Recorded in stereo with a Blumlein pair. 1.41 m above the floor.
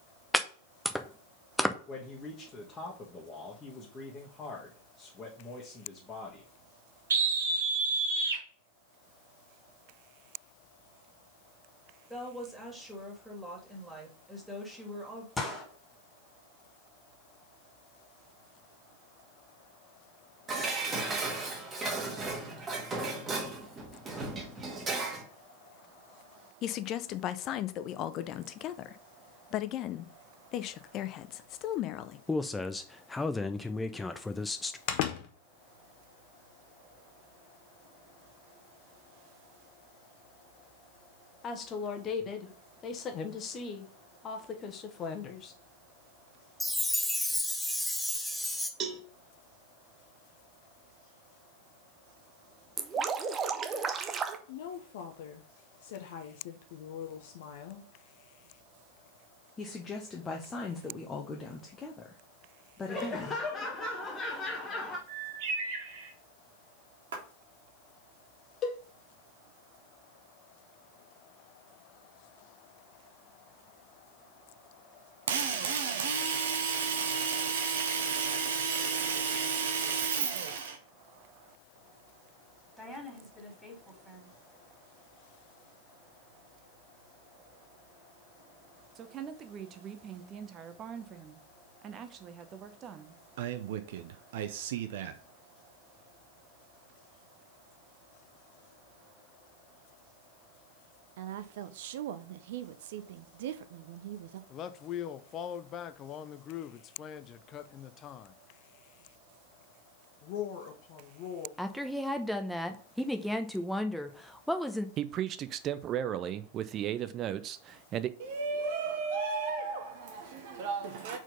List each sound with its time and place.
0.3 s chopping: straight ahead, 0.7 m
1.9 s a man speaking: 20° left, 1.6 m
7.1 s a scream: 65° right, 2 m
12.1 s a woman speaking: 5° right, 2.5 m
15.4 s a gunshot: 10° left, 2.5 m
20.5 s dishes clattering: 20° right, 1.6 m
26.6 s a woman speaking: 35° left, 0.6 m
32.3 s a man speaking: 10° left, 0.5 m
34.9 s a door slam: 45° left, 1.1 m
41.4 s a woman speaking: 25° left, 1.3 m
46.6 s a chime: straight ahead, 0.8 m
48.8 s a cowbell: 30° right, 1.0 m
52.8 s dripping: 25° right, 0.7 m
54.5 s a woman speaking: 55° left, 0.8 m
59.6 s a woman speaking: 15° left, 1.1 m
62.9 s laughter: 15° left, 1.3 m
65.1 s a bird: 50° right, 1.7 m
67.1 s a clap: 60° right, 1.9 m
68.6 s a cowbell: 30° left, 1.1 m
75.3 s a drill: 60° right, 0.9 m
80.0 s keys jangling: 55° right, 0.9 m
82.8 s a woman speaking: straight ahead, 2.5 m
89.0 s a woman speaking: 30° right, 0.9 m
93.4 s a man speaking: 55° right, 0.6 m
101.2 s a woman speaking: 55° right, 0.6 m
104.5 s a man speaking: 30° left, 0.7 m
110.2 s a woman speaking: 45° left, 1.4 m
111.6 s a woman speaking: straight ahead, 0.9 m
115.0 s a man speaking: 35° right, 0.5 m
118.2 s a shout: 50° right, 0.8 m